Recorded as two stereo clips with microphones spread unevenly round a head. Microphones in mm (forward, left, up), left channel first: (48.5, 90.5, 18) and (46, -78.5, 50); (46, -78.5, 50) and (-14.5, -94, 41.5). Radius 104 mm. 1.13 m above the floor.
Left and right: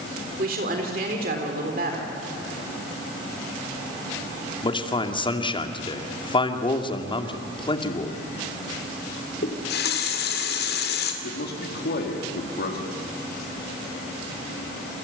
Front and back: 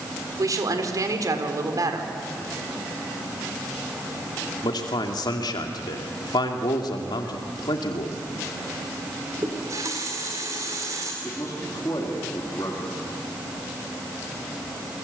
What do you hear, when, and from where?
0.4 s a woman speaking: 140° right, 4 m
4.6 s a man speaking: 25° left, 2.5 m
9.4 s a running tap: 130° left, 2.5 m
11.2 s a man speaking: 75° left, 3 m